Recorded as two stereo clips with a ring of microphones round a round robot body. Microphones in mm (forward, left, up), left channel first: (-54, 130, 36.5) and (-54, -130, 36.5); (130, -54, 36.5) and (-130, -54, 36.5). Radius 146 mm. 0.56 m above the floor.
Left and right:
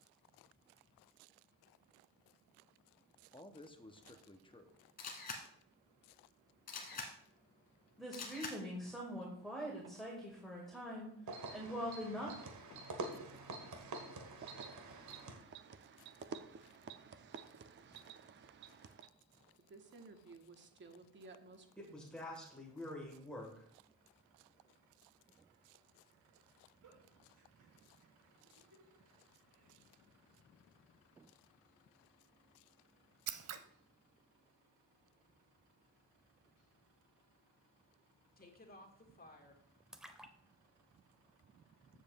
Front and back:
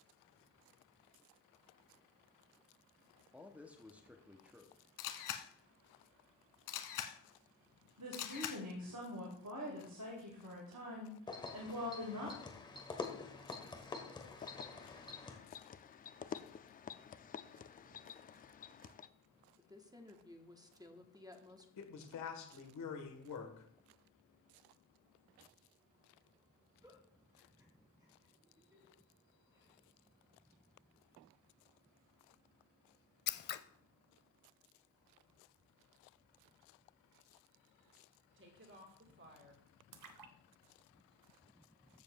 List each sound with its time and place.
3.3 s a man speaking: 105° left, 0.9 m
5.0 s a camera shutter: 30° left, 1.1 m
8.0 s a woman speaking: straight behind, 2.5 m
11.3 s keys jangling: 75° right, 1.6 m
14.4 s keys jangling: 55° right, 0.6 m
19.6 s a woman speaking: 110° right, 1.4 m
21.8 s a man speaking: 5° left, 1.8 m
26.8 s a giggle: 105° right, 4 m
33.3 s scissors: 50° right, 0.6 m
38.4 s a woman speaking: 140° left, 1.9 m
39.9 s a splash: straight behind, 0.9 m